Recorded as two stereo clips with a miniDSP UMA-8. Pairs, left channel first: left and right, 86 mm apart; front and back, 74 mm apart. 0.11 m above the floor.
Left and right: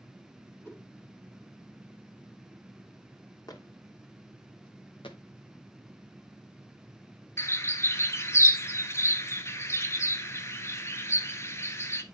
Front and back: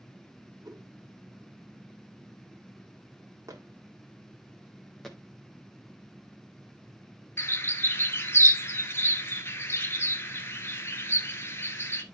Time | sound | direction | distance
0.6 | a whoosh | 150° left | 2.5 m
3.5 | footsteps | 135° left | 2.5 m
7.4 | a bird | 45° left | 0.9 m